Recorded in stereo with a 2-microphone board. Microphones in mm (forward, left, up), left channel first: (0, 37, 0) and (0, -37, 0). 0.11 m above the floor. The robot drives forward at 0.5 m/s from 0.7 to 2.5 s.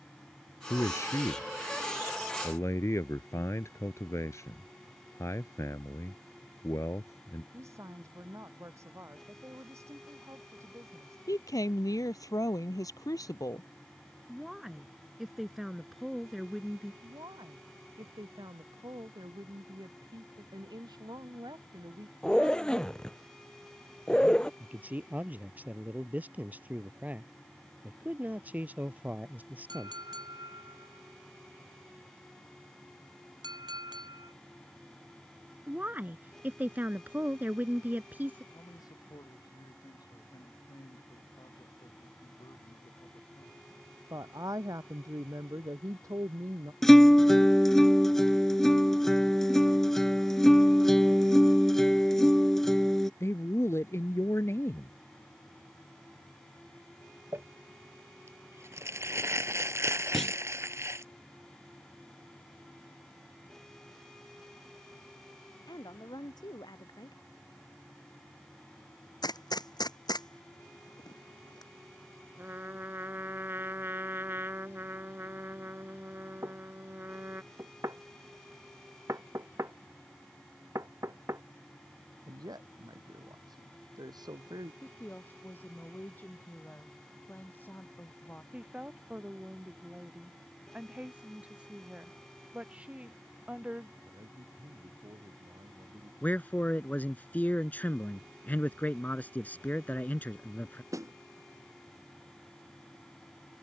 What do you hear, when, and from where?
0.7 s a man speaking: 40° left (ahead or behind); by 7.4 s 45° left (ahead or behind)
7.5 s a woman speaking: 40° right (ahead or behind)
11.3 s a woman speaking: 60° left (ahead or behind)
14.3 s a woman speaking: 5° right (ahead or behind)
17.0 s a woman speaking: 75° right (ahead or behind)
22.2 s a zipper: 10° left (ahead or behind)
24.6 s a man speaking: 20° right (ahead or behind)
29.7 s a clink: 80° right
35.7 s a woman speaking: 25° right (ahead or behind)
38.5 s a man speaking: 65° left (ahead or behind)
44.1 s a woman speaking: 55° right (ahead or behind)
46.8 s a guitar: 5° left (ahead or behind)
53.2 s a man speaking: 40° left (ahead or behind)
57.3 s crumpling: 40° right (ahead or behind)
60.1 s a clunk: 5° left (ahead or behind)
65.7 s a woman speaking: 75° left (ahead or behind)
69.2 s a gunshot: 75° left (ahead or behind)
72.4 s a trumpet: 30° right (ahead or behind)
76.4 s knocking: 45° right (ahead or behind)
82.3 s a man speaking: 75° right (ahead or behind)
84.8 s a woman speaking: 25° left (ahead or behind)
88.5 s a woman speaking: 15° right (ahead or behind)
94.0 s a man speaking: 65° right (ahead or behind)
96.2 s a man speaking: 25° left (ahead or behind)
100.9 s a snare drum: 50° right (ahead or behind)